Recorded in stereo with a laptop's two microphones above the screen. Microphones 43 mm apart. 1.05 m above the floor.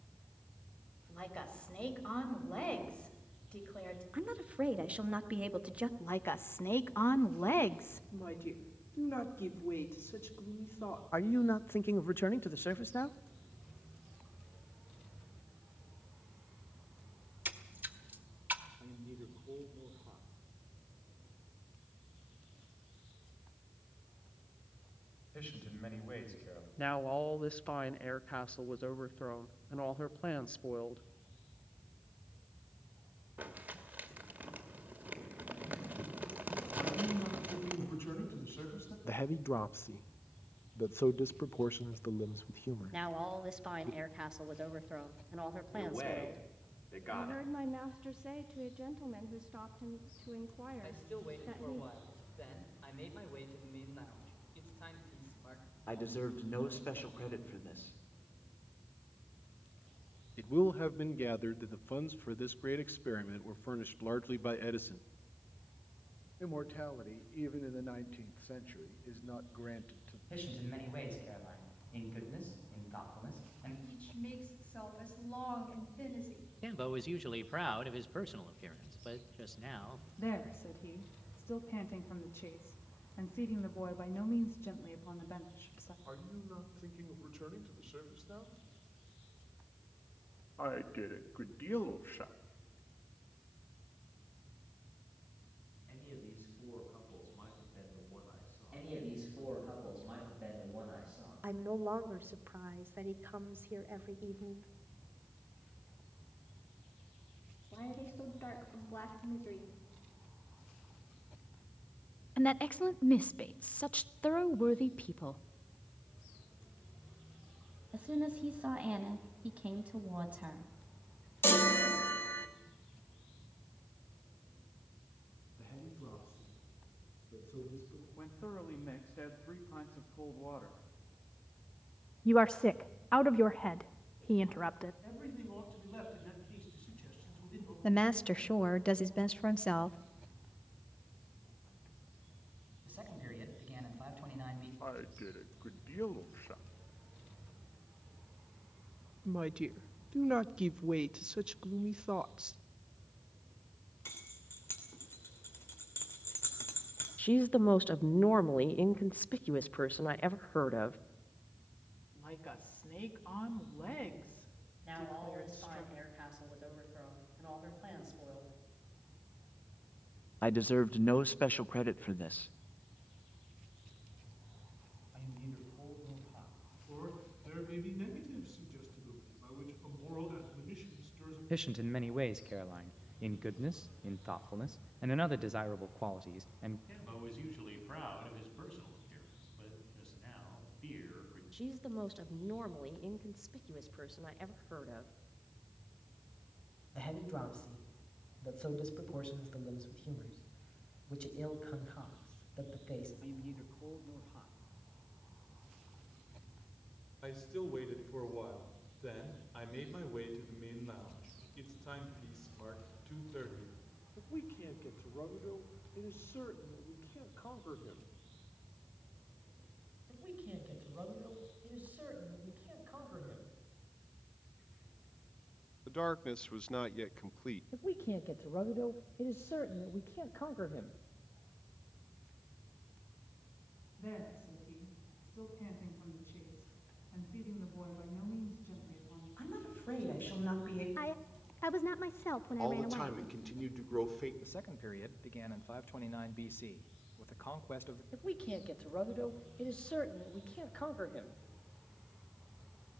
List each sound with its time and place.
1.1 s a woman speaking: 25° left (ahead or behind), 4.5 m
4.1 s a woman speaking: 30° right (ahead or behind), 1.0 m
6.0 s a woman speaking: 70° left (ahead or behind), 0.9 m
8.1 s a woman speaking: 70° left (ahead or behind), 3 m
11.1 s a man speaking: 70° left (ahead or behind), 0.6 m
17.2 s a splash: 50° right (ahead or behind), 1.7 m
18.8 s a man speaking: 55° right (ahead or behind), 2 m
25.3 s a man speaking: 45° left (ahead or behind), 5 m
26.8 s a woman speaking: 30° left (ahead or behind), 0.6 m
33.4 s crumpling: 40° right (ahead or behind), 2.5 m
36.8 s a man speaking: 80° left, 7.5 m
39.0 s a man speaking: 75° left (ahead or behind), 0.6 m
42.9 s a woman speaking: 15° right (ahead or behind), 1.2 m
45.7 s a man speaking: 50° left (ahead or behind), 3 m
47.1 s a woman speaking: 25° right (ahead or behind), 1.5 m
50.8 s a man speaking: 45° left (ahead or behind), 4 m
55.9 s a man speaking: 55° left (ahead or behind), 3 m
60.4 s a man speaking: 55° left (ahead or behind), 0.7 m
66.4 s a man speaking: 45° left (ahead or behind), 1.1 m
70.3 s a man speaking: 35° left (ahead or behind), 8.5 m
73.8 s a woman speaking: 30° left (ahead or behind), 6.5 m
76.6 s a man speaking: 5° left (ahead or behind), 0.9 m
80.2 s a woman speaking: 80° left, 1.7 m
86.0 s a man speaking: 15° right (ahead or behind), 4.5 m
90.6 s a man speaking: 65° left (ahead or behind), 1.5 m
95.9 s a man speaking: 50° left (ahead or behind), 10 m
98.7 s a man speaking: 15° right (ahead or behind), 8.5 m
101.4 s a woman speaking: 60° right (ahead or behind), 1.3 m
107.7 s a woman speaking: 75° left (ahead or behind), 2.5 m
112.4 s a woman speaking: 35° left (ahead or behind), 0.6 m
117.9 s a woman speaking: 30° right (ahead or behind), 1.6 m
121.4 s a chime: 70° left (ahead or behind), 2 m
125.6 s a man speaking: 65° left (ahead or behind), 10 m
128.2 s a man speaking: 60° left (ahead or behind), 1.7 m
132.2 s a woman speaking: 20° left (ahead or behind), 0.5 m
135.0 s a man speaking: 25° left (ahead or behind), 8 m
137.8 s a woman speaking: 25° left (ahead or behind), 0.7 m
142.8 s a man speaking: 40° right (ahead or behind), 6 m
144.8 s a man speaking: 70° left (ahead or behind), 1.0 m
149.2 s a woman speaking: 25° right (ahead or behind), 0.5 m
154.1 s keys jangling: 90° left, 3 m
157.2 s a woman speaking: 40° left (ahead or behind), 0.5 m
162.2 s a woman speaking: 40° left (ahead or behind), 1.9 m
164.8 s a woman speaking: 15° right (ahead or behind), 8.5 m
170.4 s a man speaking: 40° left (ahead or behind), 0.5 m
175.1 s a man speaking: 35° right (ahead or behind), 7.5 m
176.9 s a man speaking: 10° right (ahead or behind), 9 m
181.5 s a man speaking: 15° right (ahead or behind), 0.6 m
186.9 s a man speaking: 15° left (ahead or behind), 6.5 m
191.5 s a woman speaking: 5° right (ahead or behind), 1.1 m
196.9 s a man speaking: 20° left (ahead or behind), 5 m
203.2 s a man speaking: centre (ahead or behind), 1.5 m
207.2 s a man speaking: 10° left (ahead or behind), 3 m
214.2 s a man speaking: 80° left, 2 m
220.1 s a man speaking: 40° right (ahead or behind), 5 m
225.9 s a man speaking: 20° left (ahead or behind), 0.5 m
227.7 s a man speaking: 80° left, 0.9 m
234.0 s a woman speaking: 70° left (ahead or behind), 8.5 m
239.4 s a woman speaking: 50° left (ahead or behind), 7.5 m
241.0 s a woman speaking: 75° left (ahead or behind), 0.6 m
242.6 s a man speaking: centre (ahead or behind), 2.5 m
244.4 s a man speaking: 65° left (ahead or behind), 1.1 m
248.1 s a man speaking: 25° left (ahead or behind), 2.5 m